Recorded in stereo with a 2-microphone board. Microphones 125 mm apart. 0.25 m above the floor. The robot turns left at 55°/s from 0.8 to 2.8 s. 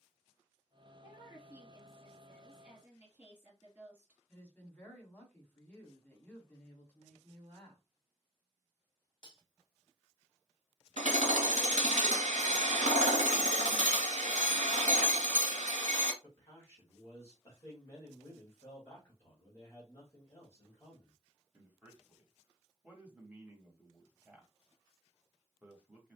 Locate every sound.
1.0 s a woman speaking: 75° left, 3 m; by 4.2 s 20° right, 3 m
4.3 s a woman speaking: 10° left (ahead or behind), 1.7 m
9.2 s cutlery clinking: 40° left (ahead or behind), 0.9 m
11.0 s hammering: 70° right (ahead or behind), 0.8 m
16.2 s a man speaking: 25° left (ahead or behind), 1.6 m
21.5 s a man speaking: 10° right (ahead or behind), 1.1 m